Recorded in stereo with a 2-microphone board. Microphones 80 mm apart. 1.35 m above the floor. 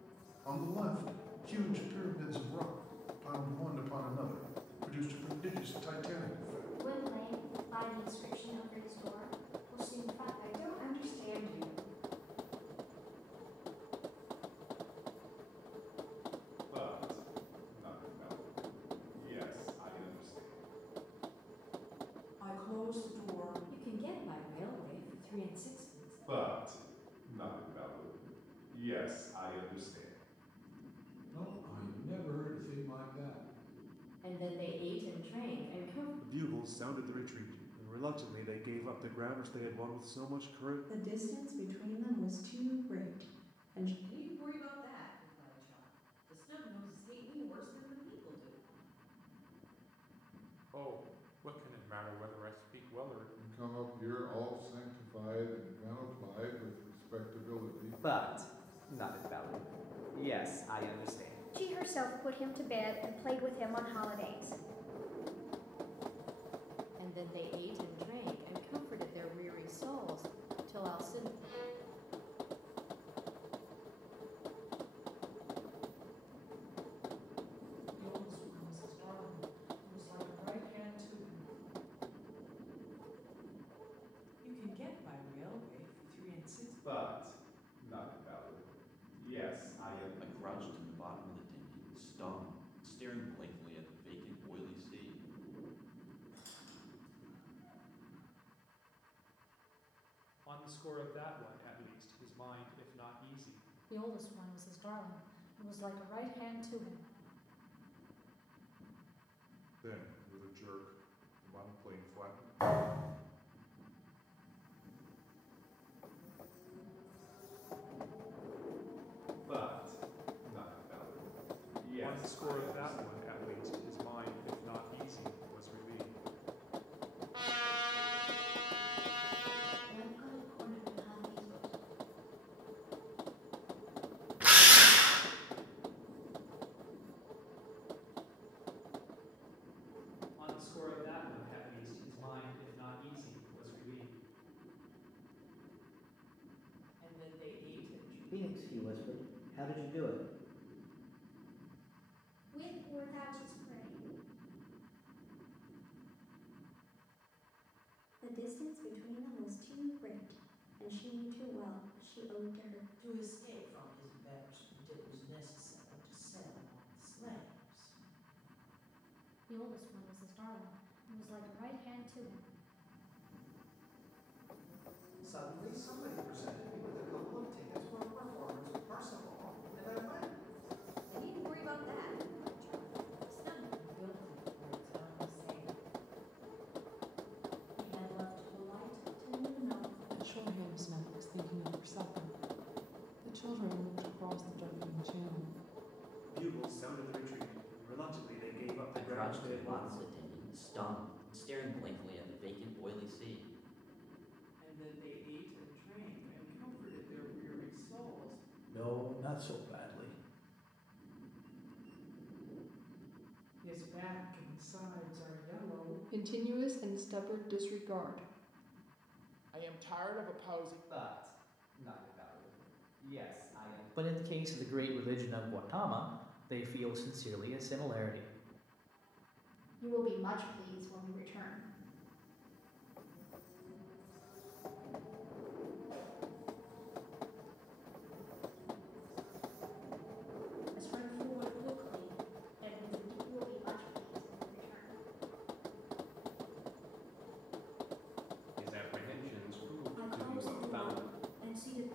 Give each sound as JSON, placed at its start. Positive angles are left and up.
{"t": 0.5, "sound": "a man speaking", "side_deg": 5, "distance_m": 1.4}
{"t": 6.8, "sound": "a woman speaking", "side_deg": 40, "distance_m": 2.0}
{"t": 10.4, "sound": "a woman speaking", "side_deg": 80, "distance_m": 2.5}
{"t": 16.7, "sound": "a man speaking", "side_deg": -70, "distance_m": 1.4}
{"t": 22.4, "sound": "a woman speaking", "side_deg": 50, "distance_m": 2.5}
{"t": 23.7, "sound": "a woman speaking", "side_deg": 80, "distance_m": 0.8}
{"t": 26.3, "sound": "a man speaking", "side_deg": -65, "distance_m": 1.7}
{"t": 31.3, "sound": "a man speaking", "side_deg": 55, "distance_m": 3.0}
{"t": 34.2, "sound": "a woman speaking", "side_deg": 65, "distance_m": 1.1}
{"t": 36.2, "sound": "a man speaking", "side_deg": -60, "distance_m": 0.5}
{"t": 40.9, "sound": "a woman speaking", "side_deg": -35, "distance_m": 1.3}
{"t": 44.0, "sound": "a woman speaking", "side_deg": 80, "distance_m": 3.0}
{"t": 50.7, "sound": "a man speaking", "side_deg": -40, "distance_m": 0.7}
{"t": 53.4, "sound": "a man speaking", "side_deg": -25, "distance_m": 1.2}
{"t": 58.0, "sound": "a man speaking", "side_deg": 35, "distance_m": 0.7}
{"t": 61.5, "sound": "a woman speaking", "side_deg": 20, "distance_m": 0.6}
{"t": 67.0, "sound": "a woman speaking", "side_deg": -45, "distance_m": 0.5}
{"t": 71.4, "sound": "a violin", "side_deg": -55, "distance_m": 1.3}
{"t": 78.0, "sound": "a woman speaking", "side_deg": -55, "distance_m": 2.0}
{"t": 84.4, "sound": "a woman speaking", "side_deg": -5, "distance_m": 1.4}
{"t": 86.8, "sound": "a man speaking", "side_deg": 85, "distance_m": 2.5}
{"t": 90.2, "sound": "a man speaking", "side_deg": 10, "distance_m": 1.0}
{"t": 96.3, "sound": "a squeak", "side_deg": 35, "distance_m": 2.0}
{"t": 100.5, "sound": "a man speaking", "side_deg": 75, "distance_m": 0.7}
{"t": 103.9, "sound": "a woman speaking", "side_deg": 50, "distance_m": 0.8}
{"t": 109.8, "sound": "a man speaking", "side_deg": -50, "distance_m": 0.9}
{"t": 112.6, "sound": "a thud", "side_deg": 50, "distance_m": 1.8}
{"t": 119.5, "sound": "a man speaking", "side_deg": -20, "distance_m": 1.0}
{"t": 122.0, "sound": "a man speaking", "side_deg": 40, "distance_m": 0.6}
{"t": 127.3, "sound": "a trumpet", "side_deg": -70, "distance_m": 0.6}
{"t": 129.9, "sound": "a woman speaking", "side_deg": 25, "distance_m": 1.7}
{"t": 134.4, "sound": "a drill", "side_deg": -20, "distance_m": 0.7}
{"t": 140.4, "sound": "a man speaking", "side_deg": 70, "distance_m": 1.9}
{"t": 147.0, "sound": "a woman speaking", "side_deg": 75, "distance_m": 2.5}
{"t": 148.3, "sound": "a man speaking", "side_deg": 45, "distance_m": 0.7}
{"t": 152.5, "sound": "a woman speaking", "side_deg": 60, "distance_m": 1.8}
{"t": 158.2, "sound": "a woman speaking", "side_deg": 35, "distance_m": 1.1}
{"t": 163.0, "sound": "a woman speaking", "side_deg": 50, "distance_m": 2.5}
{"t": 169.5, "sound": "a woman speaking", "side_deg": -15, "distance_m": 0.7}
{"t": 175.2, "sound": "a man speaking", "side_deg": 40, "distance_m": 2.0}
{"t": 181.1, "sound": "a woman speaking", "side_deg": -40, "distance_m": 0.8}
{"t": 183.8, "sound": "a woman speaking", "side_deg": -55, "distance_m": 1.7}
{"t": 187.8, "sound": "a woman speaking", "side_deg": 55, "distance_m": 2.0}
{"t": 190.1, "sound": "a woman speaking", "side_deg": -50, "distance_m": 0.6}
{"t": 196.2, "sound": "a man speaking", "side_deg": 35, "distance_m": 1.4}
{"t": 199.0, "sound": "a man speaking", "side_deg": 0, "distance_m": 1.2}
{"t": 204.6, "sound": "a woman speaking", "side_deg": 40, "distance_m": 1.6}
{"t": 208.7, "sound": "a man speaking", "side_deg": 80, "distance_m": 1.0}
{"t": 213.6, "sound": "a woman speaking", "side_deg": -50, "distance_m": 1.1}
{"t": 216.1, "sound": "a woman speaking", "side_deg": -75, "distance_m": 0.6}
{"t": 219.5, "sound": "a woman speaking", "side_deg": -80, "distance_m": 0.5}
{"t": 220.9, "sound": "a man speaking", "side_deg": -50, "distance_m": 1.9}
{"t": 224.0, "sound": "a man speaking", "side_deg": -45, "distance_m": 0.6}
{"t": 229.8, "sound": "a woman speaking", "side_deg": 75, "distance_m": 1.5}
{"t": 235.9, "sound": "a whoosh", "side_deg": 75, "distance_m": 3.0}
{"t": 240.8, "sound": "a woman speaking", "side_deg": -70, "distance_m": 1.3}
{"t": 243.2, "sound": "a woman speaking", "side_deg": 70, "distance_m": 1.9}
{"t": 248.6, "sound": "a man speaking", "side_deg": -55, "distance_m": 0.7}
{"t": 250.0, "sound": "a woman speaking", "side_deg": -75, "distance_m": 1.3}